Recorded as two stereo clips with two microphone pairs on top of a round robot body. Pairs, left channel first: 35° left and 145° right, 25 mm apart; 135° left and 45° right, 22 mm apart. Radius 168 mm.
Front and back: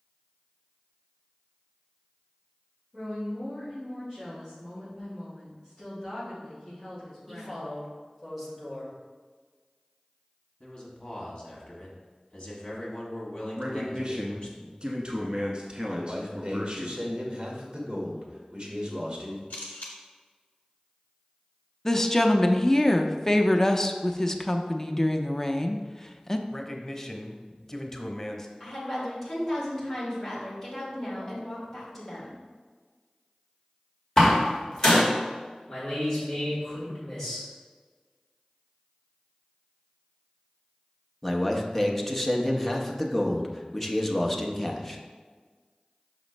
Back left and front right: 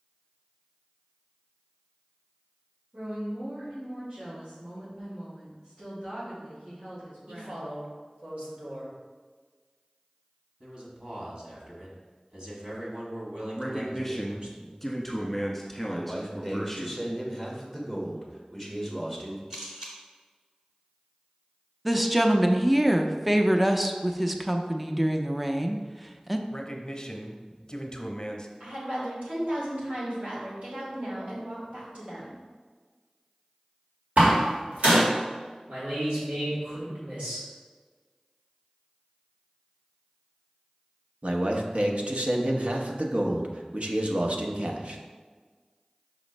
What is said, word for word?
Growing more and more jealous moment by moment, still doggedly he held his He ground. followed, closed the door. There was a pause after it, as if everyone were willing to let him Recognition choose. given to a man's My talents wife or begs to virtue. send him half of the gold which he has lost in. This gentleman here favored us with his company during the rain, and Recognition given to a man's I had rather ten thousand times rather get out now and walk back to them. My lady's maid couldn't miss. My wife begs to send him half of the gold which he has lost in cash.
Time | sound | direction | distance
2.9 | a woman speaking | 65° right | 2 m
7.3 | a woman speaking | 60° right | 2 m
10.6 | a man speaking | straight ahead | 2 m
13.6 | a man speaking | 165° right | 1.3 m
15.9 | a man speaking | 115° right | 1.4 m
19.5 | a camera shutter | 20° left | 0.9 m
21.9 | a woman speaking | 65° left | 0.8 m
26.5 | a man speaking | 95° left | 1.1 m
28.6 | a woman speaking | 50° right | 2.5 m
34.2 | a door slam | 35° right | 1.7 m
35.7 | a man speaking | 45° right | 2 m
41.2 | a man speaking | 45° right | 1.0 m